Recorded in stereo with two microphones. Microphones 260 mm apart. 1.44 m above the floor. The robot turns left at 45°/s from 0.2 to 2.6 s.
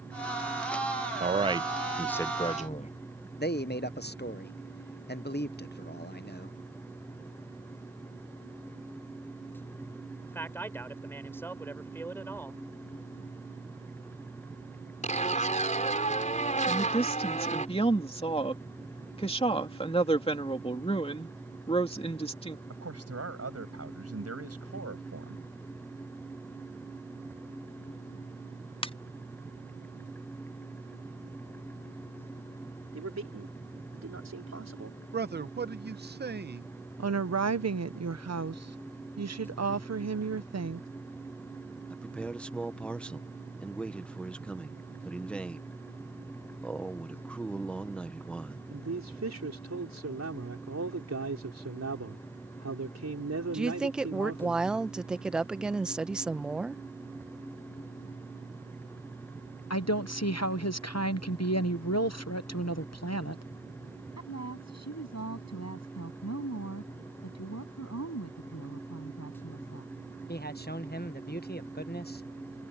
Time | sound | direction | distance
1.2 | a man speaking | 145° right | ?
3.4 | a man speaking | 40° left (ahead or behind) | ?
10.2 | a man speaking | 10° left (ahead or behind) | ?
15.0 | a zipper | 25° left (ahead or behind) | ?
16.7 | a woman speaking | 20° left (ahead or behind) | ?
22.7 | a man speaking | 70° right (ahead or behind) | ?
28.8 | a ringtone | 20° left (ahead or behind) | ?
32.9 | a man speaking | 85° right | ?
35.1 | a man speaking | 40° right (ahead or behind) | ?
37.0 | a woman speaking | 80° right | ?
41.9 | a man speaking | 5° left (ahead or behind) | ?
48.7 | a man speaking | 85° right | ?
53.5 | a woman speaking | 5° right (ahead or behind) | ?
59.7 | a woman speaking | 75° left (ahead or behind) | ?
64.2 | a woman speaking | 90° left | ?
70.3 | a man speaking | 40° left (ahead or behind) | ?